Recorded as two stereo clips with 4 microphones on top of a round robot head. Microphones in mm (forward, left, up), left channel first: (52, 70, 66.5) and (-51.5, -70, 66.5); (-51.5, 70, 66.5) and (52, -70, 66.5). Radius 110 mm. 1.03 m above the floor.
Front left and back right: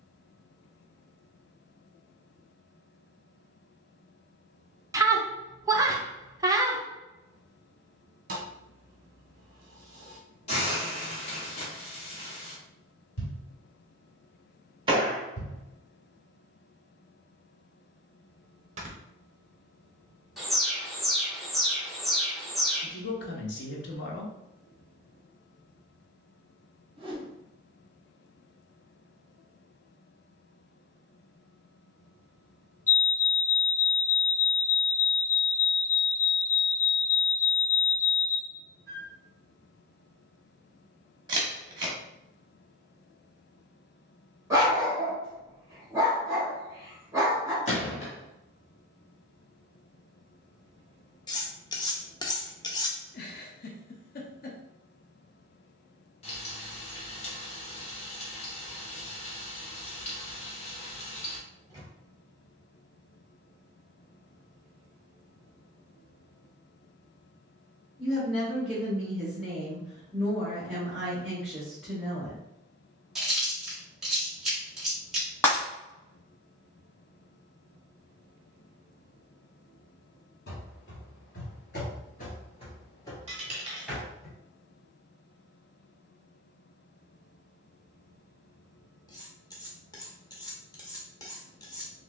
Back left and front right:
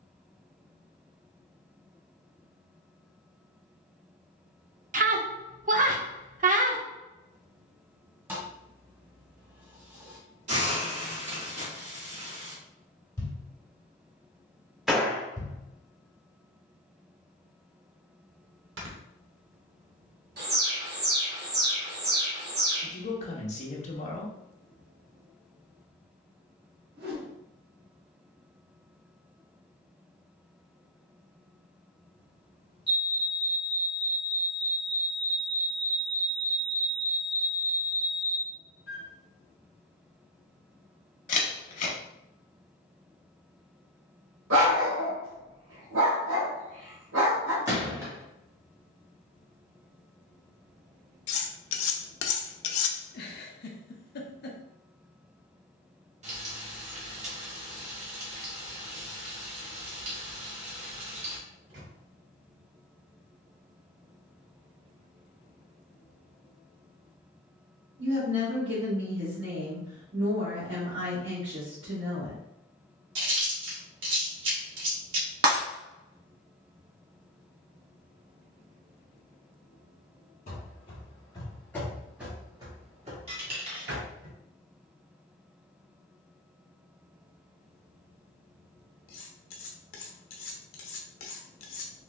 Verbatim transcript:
You will come and see him tomorrow? You have never given me his name, nor am I anxious to know it.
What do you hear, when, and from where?
4.9 s a scream: 60° right, 0.8 m
8.3 s a thud: 125° right, 0.9 m
10.5 s a hiss: 5° right, 1.8 m
13.2 s a thud: 55° left, 1.8 m
14.9 s a gunshot: 140° right, 0.5 m
18.8 s snoring: 75° right, 0.9 m
20.4 s an alarm: 35° right, 1.3 m
22.8 s a man speaking: 75° left, 1.0 m
27.0 s a whoosh: 70° right, 1.1 m
32.9 s a fire alarm: 75° left, 1.8 m
38.9 s a flute: 125° left, 1.1 m
41.3 s a camera shutter: 170° left, 0.7 m
44.5 s a dog barking: 55° right, 1.5 m
47.6 s a gunshot: 15° left, 1.0 m
51.3 s cutlery clinking: 120° left, 0.5 m
53.1 s a giggle: 90° left, 0.7 m
56.2 s frying: straight ahead, 1.2 m
61.5 s a microwave: 55° right, 1.8 m
68.0 s a woman speaking: 35° right, 1.8 m
73.2 s chewing: 40° right, 1.6 m
75.4 s breaking glass: 20° right, 1.3 m
80.5 s running footsteps: 80° left, 1.7 m; by 84.3 s 40° right, 1.7 m
83.3 s a dropped coin: 90° right, 0.9 m
89.1 s cutlery clinking: 125° left, 0.9 m